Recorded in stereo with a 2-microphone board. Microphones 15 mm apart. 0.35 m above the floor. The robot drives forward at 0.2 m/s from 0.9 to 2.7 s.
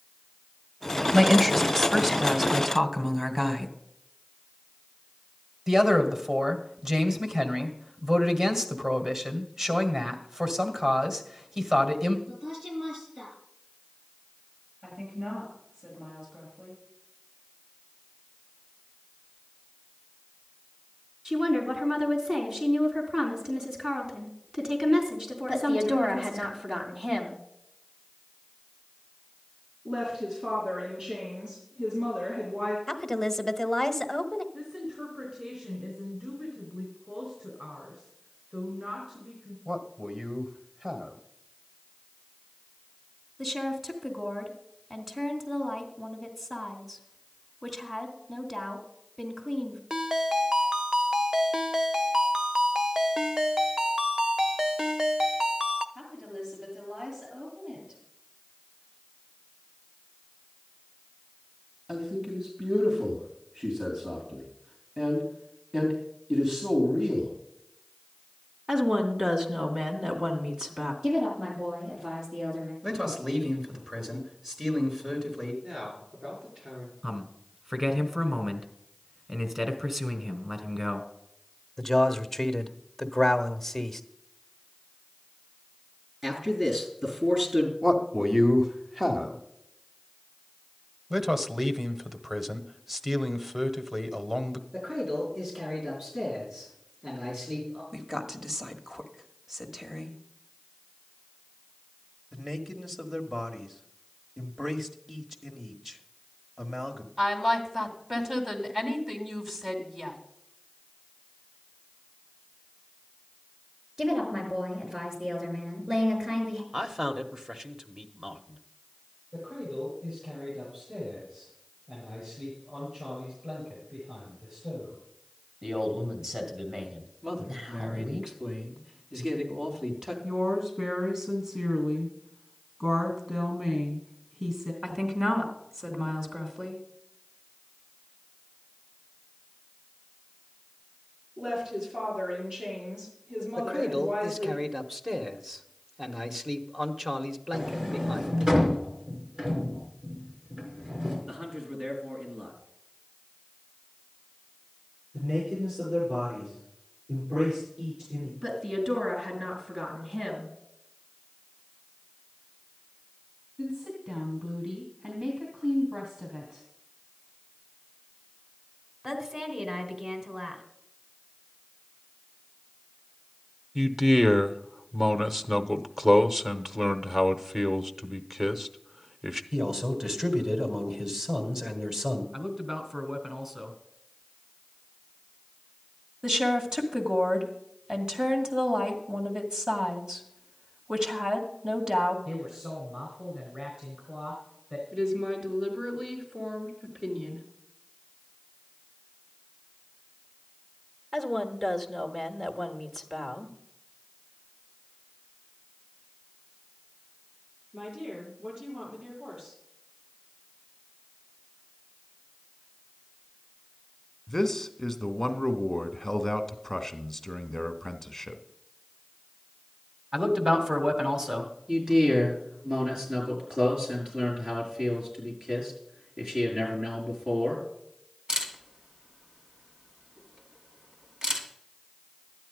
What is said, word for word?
My interest was first roused by talk among our guide. The other of the four, James McHenry, voted against the prohibition, showing that, for some cause, he thought it im- I think not, said Miles gruffly. She wondered what her mother would say if she knew of her promise to Missus Carleton, to take a message to Fort Sumter. But Theodora had not forgotten him. Left his father in chains, his mother had wife. How could Elizabeth Eliza open it? This interpretation is indubitably close to ours, though not to be confused. What will you have? The sheriff took the gourd and turned to the light one of its sides, which had, no doubt, been cleaned. How could Elizabeth Eliza open it? I think it is beautiful, she said softly, and, and it is so real. As one does know men that one meets about. Give it up, my boy, advised the elder man. Let us leave him for the present, stealing furtively. Now, about the town. Um, forget him for a moment, and instead of pursuing him, let him go. The jaws retreated, the growling ceased. After this, the four stood. What will you have? Let us leave him for the present, stealing furtively along the... The cradle is carried upstairs, and I sleep... We've got to decide quick, said Terry. The nakedness of their bodies embraced each in each. Amalgam. I like that better than anything you've said yet. Give it up, my boy, advised the elder man, laying a kindly... I found it refreshing to meet Martin. The cradle is carried upstairs, and I sleep on Charlie's blanket behind the stove. The old woman said to the maiden, Mother, Marion explained, is getting awfully touched. Yours very sincerely, Garth Delmain, he said. I think not, said Miles gruffly. Left his father in chains, his mother... The cradle wisely... is carried upstairs, and I sleep on Charlie's blanket behind the stove. The hunters were therefore in luck. The nakedness of their bodies embraced each in... But Theodora had not forgotten him. Then sit down, Booty, and make a clean breast of it. Both Sandy and I began to laugh. You dear, Mona snuggled close and learned how it feels to be kissed. If she... He also distributed among his sons and their son. I looked about for a weapon also. The sheriff took the gourd and turned to the light one of its sides, which had, no doubt... They were so muffled and wrapped in cloth that... It is my deliberately formed opinion. As one does know men that one meets about. My dear, what do you want with your horse? This is the one reward held out to Prussians during their apprenticeship. I looked about for a weapon also. You dear, Mona snuggled close and learned how it feels to be kissed, if she had never known before.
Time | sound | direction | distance
1.1 | a woman speaking | 15° right (ahead or behind) | 1.6 m
5.7 | a man speaking | 40° right (ahead or behind) | 2 m
12.3 | a woman speaking | 70° right (ahead or behind) | 7.5 m
14.8 | a woman speaking | 45° right (ahead or behind) | 8.5 m
21.2 | a woman speaking | 45° right (ahead or behind) | 3.5 m
25.5 | a woman speaking | 45° right (ahead or behind) | 3 m
29.9 | a woman speaking | 70° right (ahead or behind) | 4 m
32.9 | a woman speaking | 25° left (ahead or behind) | 1.0 m
34.5 | a woman speaking | 60° right (ahead or behind) | 4 m
39.6 | a man speaking | 40° right (ahead or behind) | 2 m
43.4 | a woman speaking | 15° right (ahead or behind) | 2.5 m
49.9 | a ringtone | 35° right (ahead or behind) | 0.7 m
56.0 | a woman speaking | 65° right (ahead or behind) | 8.5 m
61.9 | a man speaking | 55° right (ahead or behind) | 3 m
68.7 | a woman speaking | 65° right (ahead or behind) | 2.5 m
71.0 | a woman speaking | 70° right (ahead or behind) | 8.5 m
72.8 | a man speaking | 40° right (ahead or behind) | 4 m
75.6 | a man speaking | 80° right | 7 m
77.0 | a man speaking | 25° right (ahead or behind) | 1.8 m
81.8 | a man speaking | 15° left (ahead or behind) | 1.1 m
86.2 | a man speaking | 30° right (ahead or behind) | 4 m
87.8 | a man speaking | 15° right (ahead or behind) | 1.5 m
91.1 | a man speaking | 20° right (ahead or behind) | 1.0 m
94.7 | a man speaking | 75° right (ahead or behind) | 5.5 m
97.9 | a woman speaking | 25° right (ahead or behind) | 1.3 m
102.3 | a man speaking | 20° right (ahead or behind) | 1.5 m
107.2 | a woman speaking | 30° right (ahead or behind) | 2.5 m
114.0 | a woman speaking | 45° right (ahead or behind) | 6 m
116.7 | a man speaking | 40° right (ahead or behind) | 1.1 m
119.3 | a man speaking | 65° right (ahead or behind) | 7 m
125.6 | a man speaking | 50° right (ahead or behind) | 3 m
127.2 | a man speaking | 45° right (ahead or behind) | 3.5 m
130.2 | a woman speaking | 45° right (ahead or behind) | 3 m
134.8 | a woman speaking | 35° right (ahead or behind) | 3 m
141.4 | a woman speaking | 80° right | 6.5 m
143.6 | a man speaking | 30° right (ahead or behind) | 1.1 m
147.5 | a sliding door | 75° right (ahead or behind) | 4.5 m
151.3 | a man speaking | 65° right (ahead or behind) | 3.5 m
155.1 | a man speaking | 80° right | 7 m
158.4 | a woman speaking | 40° right (ahead or behind) | 5 m
163.6 | a woman speaking | 50° right (ahead or behind) | 3 m
169.0 | a woman speaking | 60° right (ahead or behind) | 2.5 m
173.8 | a man speaking | 25° right (ahead or behind) | 0.9 m
179.5 | a man speaking | 50° right (ahead or behind) | 2.5 m
182.3 | a man speaking | 35° right (ahead or behind) | 2 m
186.2 | a woman speaking | 50° right (ahead or behind) | 2 m
192.2 | a man speaking | 60° right (ahead or behind) | 3.5 m
194.9 | a woman speaking | 45° right (ahead or behind) | 4 m
201.1 | a woman speaking | 5° right (ahead or behind) | 1.4 m
207.7 | a woman speaking | 80° right | 8 m
214.3 | a man speaking | 25° left (ahead or behind) | 1.2 m
220.1 | a man speaking | 60° right (ahead or behind) | 2 m
221.7 | a man speaking | 55° right (ahead or behind) | 6 m
228.3 | a camera shutter | 65° right (ahead or behind) | 2 m